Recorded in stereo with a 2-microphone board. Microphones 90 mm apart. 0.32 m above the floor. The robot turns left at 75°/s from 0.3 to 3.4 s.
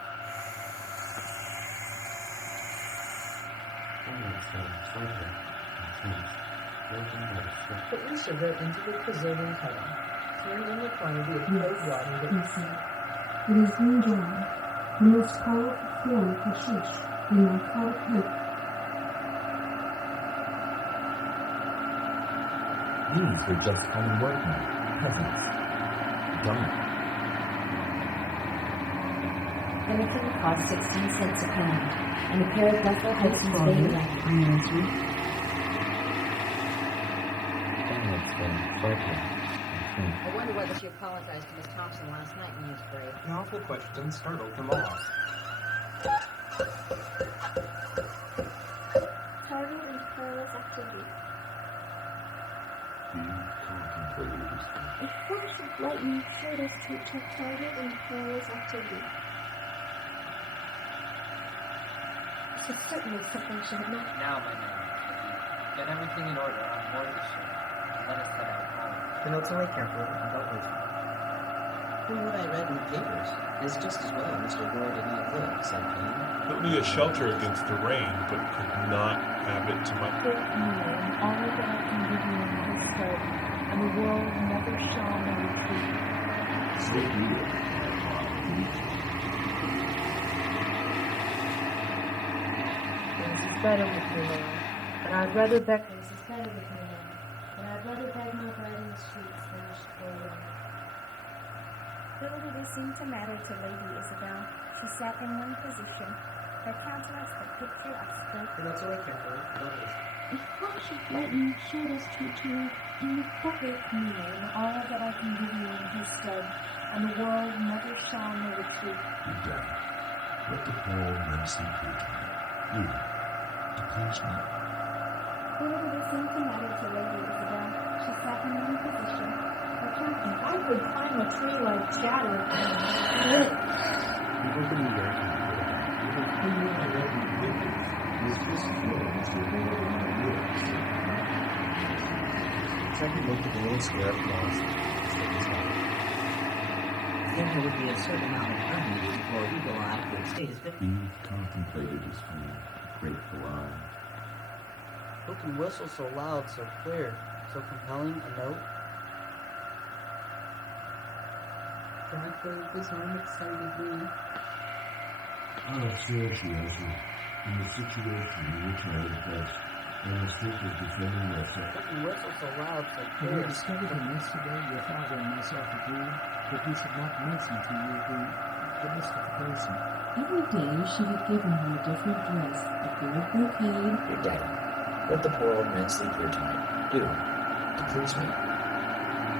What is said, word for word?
Put your sugar into the preserving kettle. Turn on the quantity of cold water that you see. It is being dry. You must call up the form hashish in narcotic hemp. These were just common workmen, peasants, dumb. Pemmican cost sixteen cents a pound, and a pair of duffel Hudson's Bay jackets. I wonder whether she apologized to Miss Thompson last night in News Parade. An awful question startled them all. Target and perilous activity. A flash of lightning showed us to check target and perilous activity. I should certainly something should have not. Now, my man, get everything in order on board the ship. Let us set out home. The notes away carefully and don't lose them. From what I read in the papers, it's just as well Mister Gore did not live, said Payne. Built me a shelter against the rain, but could not have it to my... Good evening. All that I can give you in this hope, and the world never shone a retreat. Stay here. This is better with me now, but I'd rather beg... This is better with me now. But I'd rather beg my bread in the streets than I should go alone. Little did it seem to matter to Lady Isabel. She sat in one position, her countenance the picture of strength. And that's all I care for. A flash of lightning showed us to each other in the perfect mirror, and all that I can give you in his stead, and the world never shone a retreat. Be done. Let the poor men see here to me. You, to please me. Little did it seem to matter to Lady Isabel. She sat in one position, her countenance. I could climb a tree like Shadow. People believe that you could have. With a few of the witness, Miss Christopher is the available in the woods. Second looked at the little square claws and shook his head. Then there would be a certain amount of time before Eagle Eye would state his victory. He contemplated his fame, grateful eye. Who can whistle so loud, so clear, so compelling a note? That bird was unexcitedly. Ah, sir, she answered. In the situation in which I am placed, I must think of defending myself. Who can whistle so loud, so clear? When I discovered him yesterday, your father and myself agreed that we should not mention to you the, the mystification. Every day she had given him a different dress, a gold brocade. Your daddy. Let the poor old man sleep here tonight. Do, to please me.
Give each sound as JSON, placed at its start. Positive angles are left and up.
{"t": 4.1, "sound": "a man speaking", "side_deg": -10, "distance_m": 5.0}
{"t": 7.9, "sound": "a woman speaking", "side_deg": -35, "distance_m": 1.7}
{"t": 11.5, "sound": "a woman speaking", "side_deg": 20, "distance_m": 8.0}
{"t": 23.1, "sound": "a man speaking", "side_deg": -20, "distance_m": 1.1}
{"t": 29.9, "sound": "a woman speaking", "side_deg": 20, "distance_m": 4.5}
{"t": 33.2, "sound": "a woman speaking", "side_deg": 25, "distance_m": 1.8}
{"t": 37.9, "sound": "a man speaking", "side_deg": 15, "distance_m": 1.2}
{"t": 40.2, "sound": "a woman speaking", "side_deg": 45, "distance_m": 1.5}
{"t": 43.2, "sound": "a man speaking", "side_deg": 40, "distance_m": 2.0}
{"t": 44.7, "sound": "a scream", "side_deg": 10, "distance_m": 3.5}
{"t": 49.4, "sound": "a woman speaking", "side_deg": 20, "distance_m": 3.0}
{"t": 53.1, "sound": "a man speaking", "side_deg": 10, "distance_m": 5.0}
{"t": 55.0, "sound": "a woman speaking", "side_deg": 25, "distance_m": 5.0}
{"t": 57.3, "sound": "a woman speaking", "side_deg": 20, "distance_m": 1.3}
{"t": 62.5, "sound": "a woman speaking", "side_deg": -15, "distance_m": 1.2}
{"t": 64.1, "sound": "a man speaking", "side_deg": 50, "distance_m": 2.5}
{"t": 69.2, "sound": "a man speaking", "side_deg": 35, "distance_m": 2.5}
{"t": 72.1, "sound": "a man speaking", "side_deg": 5, "distance_m": 4.0}
{"t": 76.5, "sound": "a man speaking", "side_deg": 5, "distance_m": 1.2}
{"t": 80.2, "sound": "a woman speaking", "side_deg": 15, "distance_m": 1.1}
{"t": 86.8, "sound": "a man speaking", "side_deg": 40, "distance_m": 6.5}
{"t": 93.2, "sound": "a woman speaking", "side_deg": 20, "distance_m": 1.3}
{"t": 95.9, "sound": "a woman speaking", "side_deg": 5, "distance_m": 9.0}
{"t": 102.2, "sound": "a woman speaking", "side_deg": 25, "distance_m": 1.5}
{"t": 108.6, "sound": "a man speaking", "side_deg": 35, "distance_m": 6.5}
{"t": 110.3, "sound": "a woman speaking", "side_deg": -5, "distance_m": 2.5}
{"t": 113.6, "sound": "a woman speaking", "side_deg": -25, "distance_m": 3.5}
{"t": 119.2, "sound": "a man speaking", "side_deg": 60, "distance_m": 3.0}
{"t": 125.6, "sound": "a woman speaking", "side_deg": 45, "distance_m": 2.5}
{"t": 130.2, "sound": "a woman speaking", "side_deg": 35, "distance_m": 7.5}
{"t": 132.5, "sound": "breathing", "side_deg": 10, "distance_m": 2.0}
{"t": 134.4, "sound": "a man speaking", "side_deg": -15, "distance_m": 0.8}
{"t": 136.4, "sound": "a man speaking", "side_deg": 35, "distance_m": 7.5}
{"t": 142.9, "sound": "a man speaking", "side_deg": 35, "distance_m": 4.0}
{"t": 147.2, "sound": "a man speaking", "side_deg": 35, "distance_m": 4.5}
{"t": 150.8, "sound": "a man speaking", "side_deg": -5, "distance_m": 3.0}
{"t": 155.3, "sound": "a man speaking", "side_deg": 5, "distance_m": 0.9}
{"t": 162.1, "sound": "a woman speaking", "side_deg": -40, "distance_m": 1.7}
{"t": 165.7, "sound": "a man speaking", "side_deg": 10, "distance_m": 5.0}
{"t": 171.7, "sound": "a man speaking", "side_deg": 20, "distance_m": 1.1}
{"t": 173.2, "sound": "a man speaking", "side_deg": 45, "distance_m": 2.0}
{"t": 180.2, "sound": "a woman speaking", "side_deg": -65, "distance_m": 3.0}
{"t": 184.1, "sound": "a man speaking", "side_deg": 45, "distance_m": 4.5}